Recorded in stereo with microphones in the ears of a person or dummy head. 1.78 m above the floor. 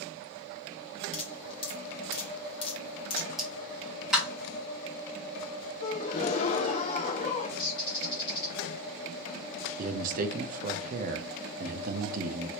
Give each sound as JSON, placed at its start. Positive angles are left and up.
{"t": 1.1, "sound": "dripping", "side_deg": 30, "distance_m": 1.1}
{"t": 3.4, "sound": "a pop", "side_deg": 0, "distance_m": 1.4}
{"t": 5.8, "sound": "a gasp", "side_deg": 35, "distance_m": 0.6}
{"t": 7.6, "sound": "a bird", "side_deg": 25, "distance_m": 1.9}
{"t": 9.8, "sound": "a man speaking", "side_deg": -45, "distance_m": 0.5}